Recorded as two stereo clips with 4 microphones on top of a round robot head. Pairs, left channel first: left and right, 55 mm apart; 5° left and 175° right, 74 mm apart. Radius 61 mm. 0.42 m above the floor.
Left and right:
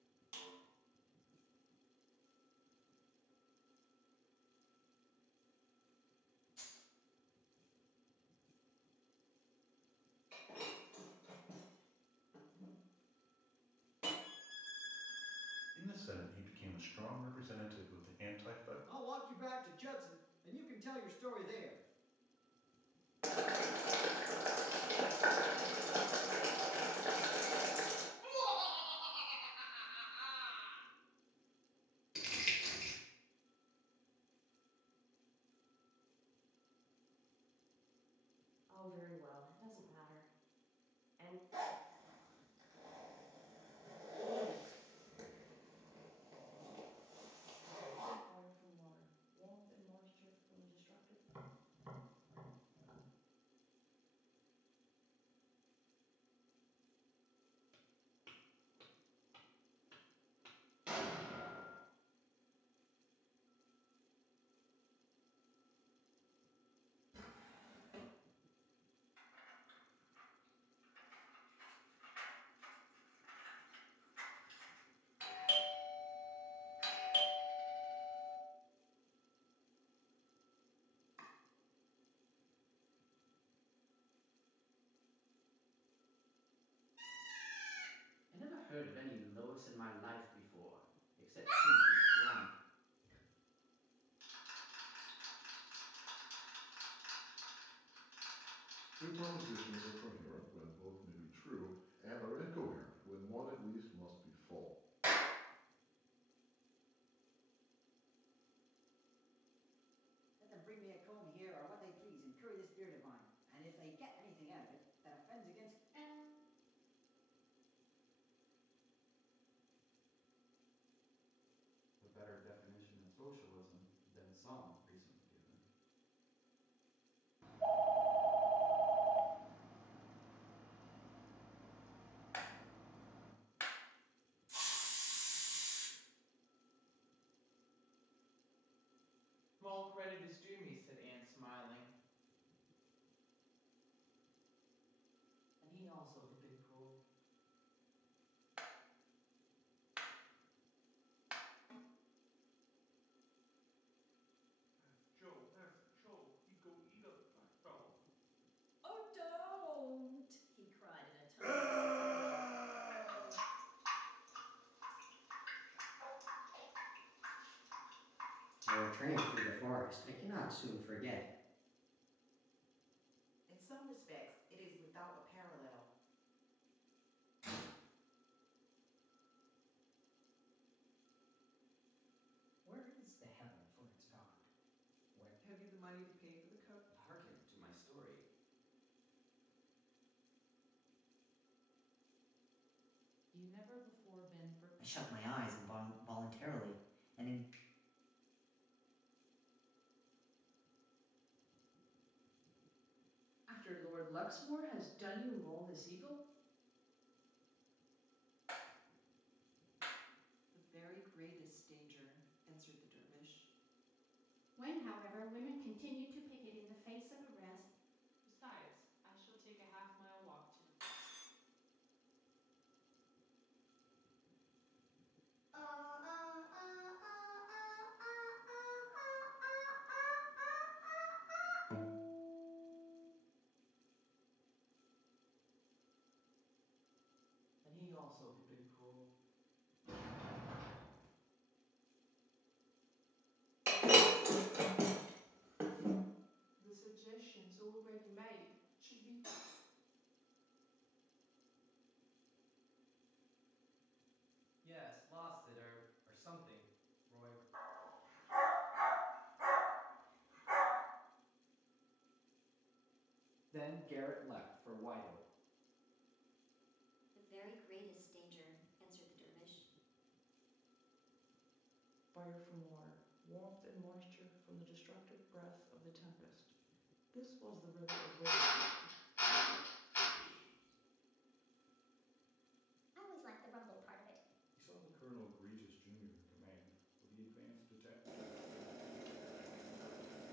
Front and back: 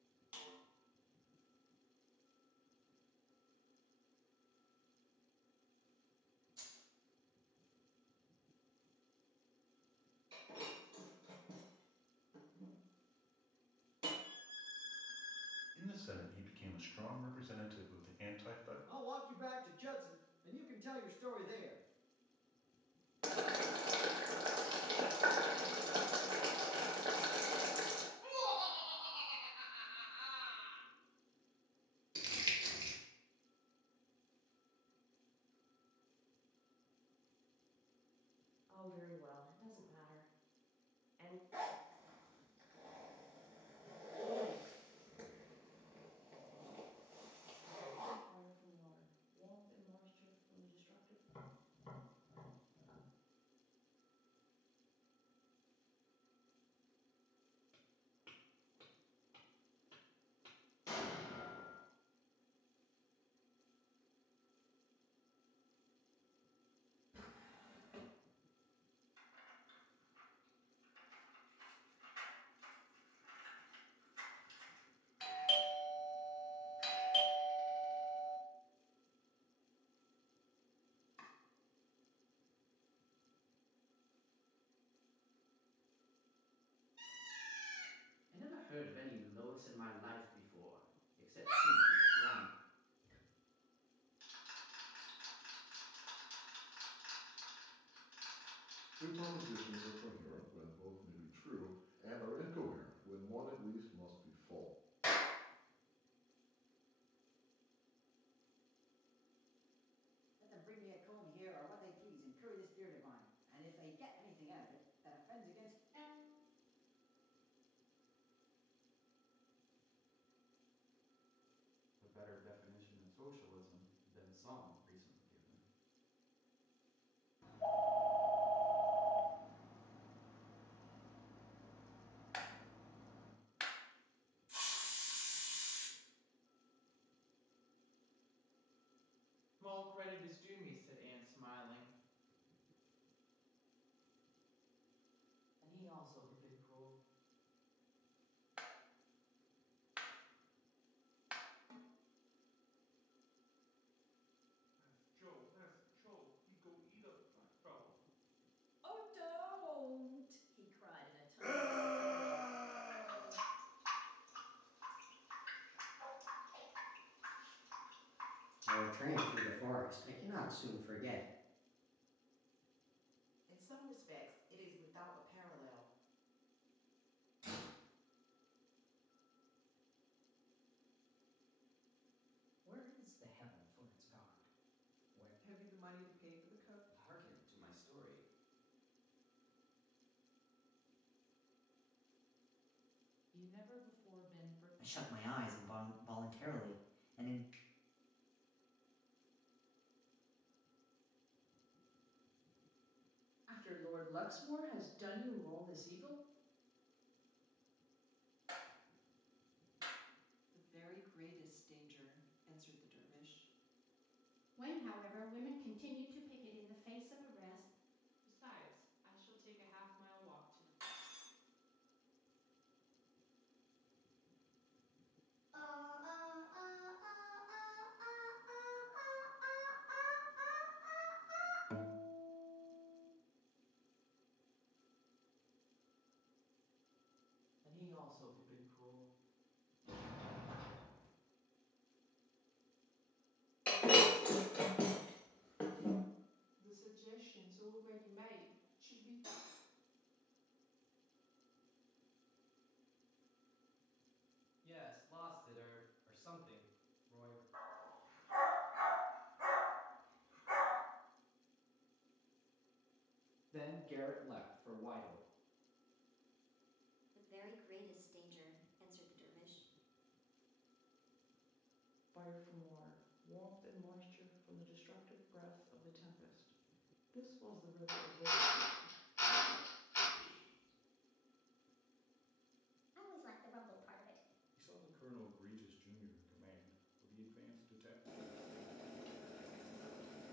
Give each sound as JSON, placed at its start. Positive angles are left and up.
{"t": 0.3, "sound": "a snare drum", "azimuth_deg": -120, "distance_m": 1.0}
{"t": 6.6, "sound": "keys jangling", "azimuth_deg": 180, "distance_m": 1.4}
{"t": 10.3, "sound": "breaking glass", "azimuth_deg": -165, "distance_m": 1.5}
{"t": 14.2, "sound": "a violin", "azimuth_deg": 180, "distance_m": 2.0}
{"t": 15.8, "sound": "a man speaking", "azimuth_deg": -90, "distance_m": 1.5}
{"t": 18.9, "sound": "a man speaking", "azimuth_deg": -170, "distance_m": 1.2}
{"t": 23.2, "sound": "boiling", "azimuth_deg": -150, "distance_m": 0.5}
{"t": 28.2, "sound": "laughter", "azimuth_deg": -115, "distance_m": 2.0}
{"t": 32.1, "sound": "crumpling", "azimuth_deg": 180, "distance_m": 0.7}
{"t": 38.7, "sound": "a woman speaking", "azimuth_deg": -105, "distance_m": 1.1}
{"t": 41.5, "sound": "a zipper", "azimuth_deg": -110, "distance_m": 0.7}
{"t": 48.3, "sound": "a woman speaking", "azimuth_deg": -125, "distance_m": 1.5}
{"t": 51.3, "sound": "tapping", "azimuth_deg": -45, "distance_m": 1.1}
{"t": 57.7, "sound": "footsteps", "azimuth_deg": -90, "distance_m": 1.2}
{"t": 60.9, "sound": "an explosion", "azimuth_deg": -30, "distance_m": 0.8}
{"t": 67.1, "sound": "a drawer", "azimuth_deg": -105, "distance_m": 1.1}
{"t": 69.2, "sound": "keys jangling", "azimuth_deg": -160, "distance_m": 1.2}
{"t": 75.2, "sound": "a doorbell", "azimuth_deg": -80, "distance_m": 1.7}
{"t": 81.2, "sound": "chopping", "azimuth_deg": -65, "distance_m": 1.4}
{"t": 87.0, "sound": "a bird", "azimuth_deg": -145, "distance_m": 0.9}
{"t": 88.3, "sound": "a woman speaking", "azimuth_deg": -130, "distance_m": 1.3}
{"t": 91.5, "sound": "a baby crying", "azimuth_deg": -130, "distance_m": 1.1}
{"t": 93.0, "sound": "ticking", "azimuth_deg": -120, "distance_m": 1.6}
{"t": 99.0, "sound": "a man speaking", "azimuth_deg": -160, "distance_m": 1.1}
{"t": 105.0, "sound": "a clap", "azimuth_deg": -55, "distance_m": 1.5}
{"t": 110.4, "sound": "a man speaking", "azimuth_deg": -160, "distance_m": 1.2}
{"t": 115.9, "sound": "a violin", "azimuth_deg": -150, "distance_m": 1.7}
{"t": 122.0, "sound": "a man speaking", "azimuth_deg": 145, "distance_m": 1.0}
{"t": 127.4, "sound": "a phone ringing", "azimuth_deg": -35, "distance_m": 0.5}
{"t": 132.3, "sound": "a clap", "azimuth_deg": 75, "distance_m": 1.0}
{"t": 134.5, "sound": "a hiss", "azimuth_deg": -100, "distance_m": 1.2}
{"t": 139.6, "sound": "a woman speaking", "azimuth_deg": -130, "distance_m": 1.8}
{"t": 145.6, "sound": "a woman speaking", "azimuth_deg": -150, "distance_m": 1.7}
{"t": 148.6, "sound": "a clap", "azimuth_deg": -125, "distance_m": 0.6}
{"t": 151.7, "sound": "a snare drum", "azimuth_deg": 155, "distance_m": 0.7}
{"t": 154.8, "sound": "a man speaking", "azimuth_deg": -170, "distance_m": 1.6}
{"t": 158.8, "sound": "a woman speaking", "azimuth_deg": 160, "distance_m": 1.0}
{"t": 161.4, "sound": "a shout", "azimuth_deg": -70, "distance_m": 0.8}
{"t": 162.9, "sound": "a running tap", "azimuth_deg": -120, "distance_m": 1.8}
{"t": 168.7, "sound": "a man speaking", "azimuth_deg": 165, "distance_m": 1.7}
{"t": 173.5, "sound": "a woman speaking", "azimuth_deg": 175, "distance_m": 1.6}
{"t": 177.4, "sound": "a door slam", "azimuth_deg": -175, "distance_m": 1.7}
{"t": 182.7, "sound": "a man speaking", "azimuth_deg": -155, "distance_m": 1.8}
{"t": 185.4, "sound": "a woman speaking", "azimuth_deg": -150, "distance_m": 1.5}
{"t": 186.9, "sound": "a man speaking", "azimuth_deg": -150, "distance_m": 1.4}
{"t": 193.3, "sound": "a woman speaking", "azimuth_deg": -45, "distance_m": 0.9}
{"t": 194.8, "sound": "a man speaking", "azimuth_deg": 20, "distance_m": 1.0}
{"t": 197.5, "sound": "a finger snap", "azimuth_deg": -100, "distance_m": 1.7}
{"t": 203.5, "sound": "a woman speaking", "azimuth_deg": -155, "distance_m": 1.6}
{"t": 208.5, "sound": "a clap", "azimuth_deg": -145, "distance_m": 1.8}
{"t": 210.5, "sound": "a woman speaking", "azimuth_deg": -75, "distance_m": 1.1}
{"t": 214.6, "sound": "a woman speaking", "azimuth_deg": -105, "distance_m": 1.1}
{"t": 218.3, "sound": "a woman speaking", "azimuth_deg": -130, "distance_m": 1.5}
{"t": 220.8, "sound": "cutlery clinking", "azimuth_deg": -130, "distance_m": 1.2}
{"t": 225.5, "sound": "singing", "azimuth_deg": -155, "distance_m": 1.6}
{"t": 231.7, "sound": "a guitar", "azimuth_deg": 85, "distance_m": 0.7}
{"t": 237.6, "sound": "a woman speaking", "azimuth_deg": 175, "distance_m": 1.5}
{"t": 239.8, "sound": "a sliding door", "azimuth_deg": -145, "distance_m": 1.2}
{"t": 243.7, "sound": "breaking glass", "azimuth_deg": -65, "distance_m": 0.9}
{"t": 246.6, "sound": "a woman speaking", "azimuth_deg": -160, "distance_m": 1.8}
{"t": 249.2, "sound": "cutlery clinking", "azimuth_deg": -165, "distance_m": 1.9}
{"t": 254.6, "sound": "a man speaking", "azimuth_deg": -60, "distance_m": 1.5}
{"t": 257.5, "sound": "a dog barking", "azimuth_deg": -125, "distance_m": 1.7}
{"t": 263.5, "sound": "a man speaking", "azimuth_deg": -100, "distance_m": 0.9}
{"t": 267.1, "sound": "a woman speaking", "azimuth_deg": 145, "distance_m": 0.8}
{"t": 272.1, "sound": "a woman speaking", "azimuth_deg": 10, "distance_m": 0.8}
{"t": 277.9, "sound": "a drill", "azimuth_deg": 50, "distance_m": 0.8}
{"t": 280.2, "sound": "whispering", "azimuth_deg": -125, "distance_m": 1.0}
{"t": 282.9, "sound": "a woman speaking", "azimuth_deg": 0, "distance_m": 1.0}
{"t": 284.6, "sound": "a man speaking", "azimuth_deg": 115, "distance_m": 0.8}
{"t": 288.1, "sound": "boiling", "azimuth_deg": -85, "distance_m": 0.8}